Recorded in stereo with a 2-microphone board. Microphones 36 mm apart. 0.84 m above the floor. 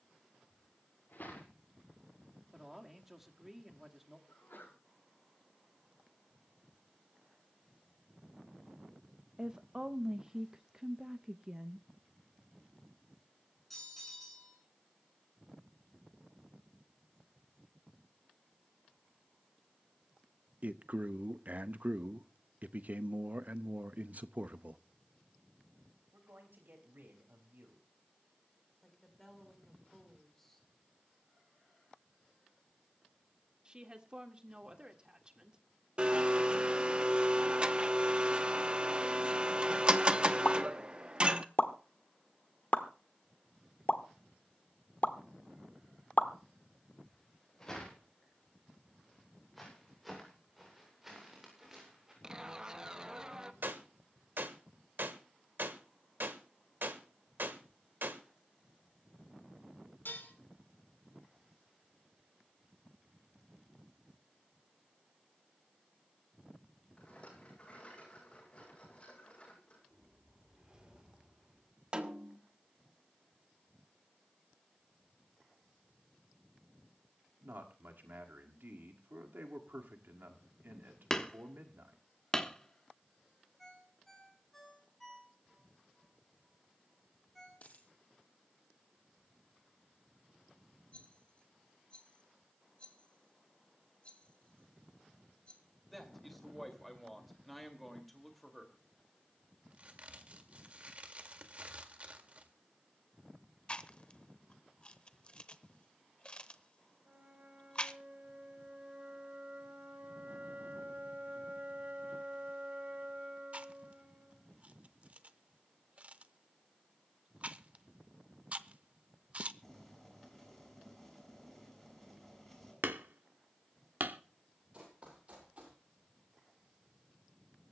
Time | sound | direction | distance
0.5 | footsteps | 60° left (ahead or behind) | 6.5 m
2.5 | a man speaking | 10° right (ahead or behind) | 1.7 m
4.3 | a sneeze | 75° left (ahead or behind) | 8 m
9.4 | a woman speaking | 20° right (ahead or behind) | 0.6 m
13.7 | a bell | 5° left (ahead or behind) | 9 m
20.6 | a man speaking | 50° right (ahead or behind) | 0.6 m
26.1 | a man speaking | 75° right (ahead or behind) | 5 m
28.8 | a woman speaking | 5° left (ahead or behind) | 3.5 m
33.6 | a woman speaking | 25° right (ahead or behind) | 1.7 m
36.0 | a blender | 30° right (ahead or behind) | 0.8 m
40.5 | a pop | 50° left (ahead or behind) | 1.2 m
47.0 | footsteps | 15° left (ahead or behind) | 10 m
52.2 | a zipper | 20° right (ahead or behind) | 0.9 m
53.6 | a gunshot | 75° right (ahead or behind) | 1.4 m
60.0 | dishes clattering | 85° left | 4.5 m
67.0 | a rattle | 35° left (ahead or behind) | 8.5 m
69.9 | a whoosh | 20° right (ahead or behind) | 8.5 m
71.9 | a snare drum | 30° right (ahead or behind) | 1.4 m
77.4 | a man speaking | 75° right (ahead or behind) | 1.9 m
81.1 | hammering | 15° left (ahead or behind) | 1.1 m
83.6 | a ringtone | 5° left (ahead or behind) | 4.5 m
87.6 | a dropped coin | 45° left (ahead or behind) | 1.7 m
90.9 | a rattle | 35° left (ahead or behind) | 2.5 m
95.9 | a man speaking | 5° left (ahead or behind) | 1.9 m
99.7 | a crack | 40° right (ahead or behind) | 1.8 m
103.7 | chewing | 30° left (ahead or behind) | 0.8 m
107.0 | a flute | 45° right (ahead or behind) | 4 m
113.5 | chewing | 40° right (ahead or behind) | 0.6 m
119.6 | boiling | 5° left (ahead or behind) | 6 m
122.8 | hammering | 70° right (ahead or behind) | 0.8 m
124.7 | running footsteps | 35° right (ahead or behind) | 8 m